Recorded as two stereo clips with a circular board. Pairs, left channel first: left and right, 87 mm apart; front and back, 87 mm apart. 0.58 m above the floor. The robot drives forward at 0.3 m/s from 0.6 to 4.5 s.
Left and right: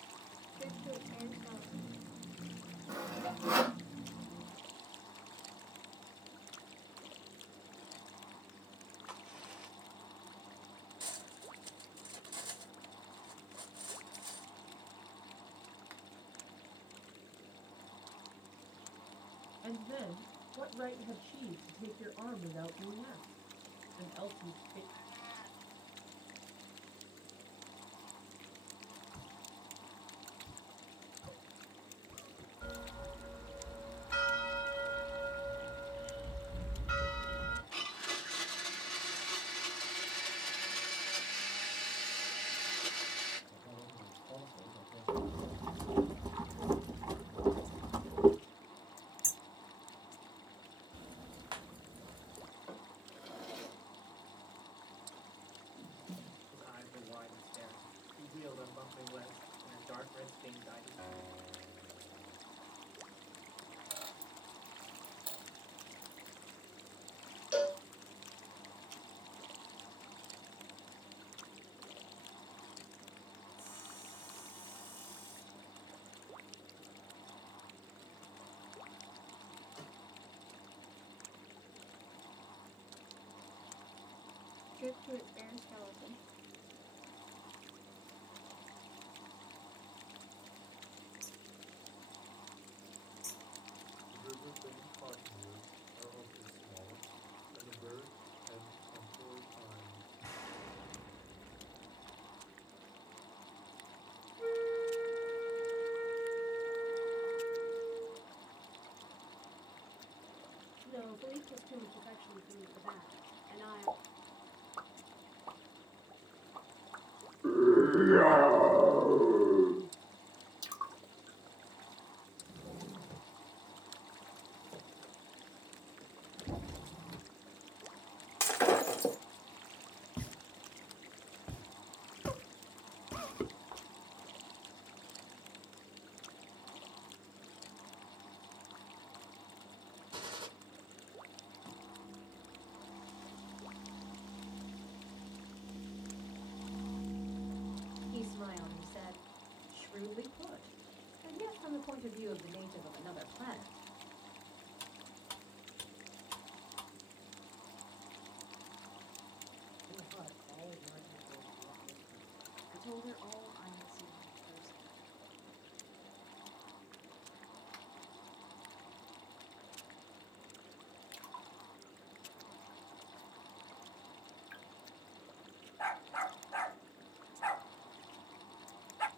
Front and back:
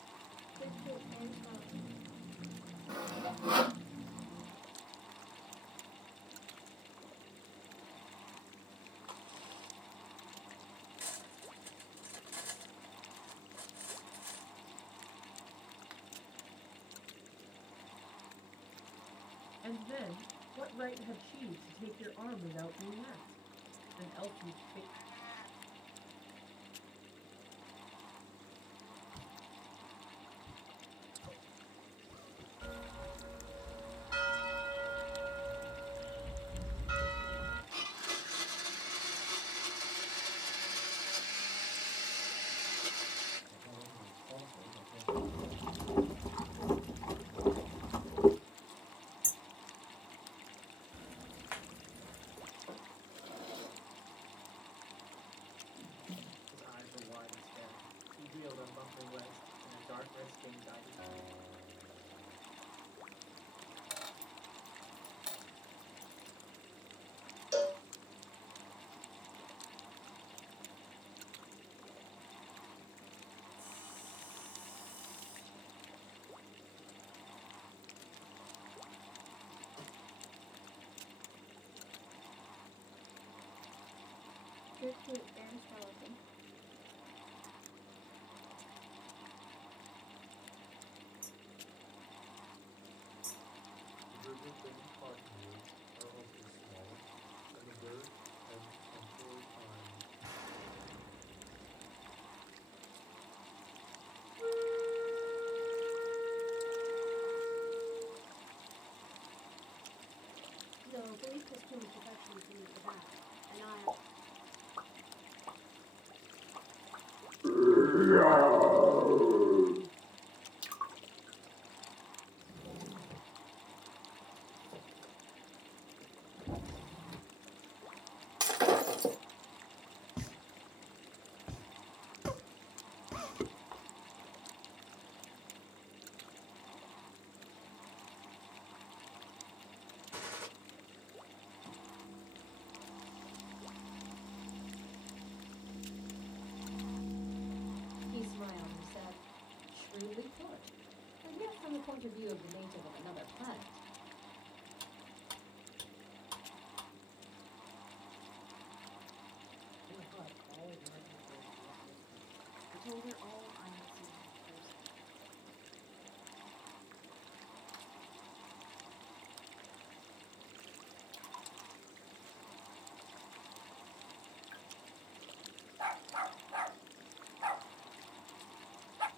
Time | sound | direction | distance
0.6 | a woman speaking | 15° right | 1.3 m
2.9 | sawing | 140° right | 0.6 m
9.1 | a crack | 170° right | 0.7 m
11.0 | cutlery clinking | 115° right | 0.9 m
15.9 | a finger snap | 120° right | 0.7 m
19.6 | a woman speaking | 55° right | 0.9 m
24.9 | a cat meowing | 55° left | 0.7 m
29.1 | a pop | 155° right | 2 m
32.6 | a bell | 165° left | 2 m
37.7 | a blender | 165° left | 1.5 m
43.5 | a man speaking | 155° left | 2 m
45.1 | breathing | 50° right | 0.7 m
49.2 | hammering | 150° right | 1.7 m
50.9 | ticking | 115° right | 0.7 m
52.7 | a drawer | 175° left | 1.7 m
56.5 | a man speaking | 155° right | 1.2 m
61.0 | a guitar | 175° right | 2.0 m
63.9 | a dropped coin | 95° right | 0.5 m
67.5 | a cowbell | 160° right | 0.8 m
73.6 | sawing | 135° left | 0.8 m
79.8 | a snare drum | 175° right | 1.9 m
84.8 | a woman speaking | 165° right | 0.6 m
91.2 | hammering | 175° left | 2.0 m
94.1 | a man speaking | 145° right | 1.9 m
100.2 | an explosion | 140° left | 0.7 m
104.4 | a flute | 175° left | 2 m
110.8 | a woman speaking | 140° right | 0.9 m
112.9 | a pop | 160° right | 1.7 m
117.4 | a scream | 175° right | 1.0 m
120.6 | a splash | 110° right | 0.9 m
122.4 | a drawer | 140° right | 0.8 m
126.5 | a thud | 150° right | 1.9 m
128.4 | breaking glass | 150° left | 0.7 m
130.2 | a pop | 120° left | 0.6 m
133.7 | a thud | 105° right | 1.0 m
140.1 | a gunshot | 115° right | 0.8 m
141.7 | a microwave | 175° left | 1.8 m
148.1 | a woman speaking | 155° right | 2.5 m
154.8 | cutlery clinking | 150° left | 1.0 m
159.9 | a man speaking | 170° right | 1.6 m
162.7 | a woman speaking | 120° left | 0.7 m
167.7 | a finger snap | 165° left | 2 m
171.1 | a splash | 160° right | 0.7 m
175.8 | a dog barking | 145° left | 0.7 m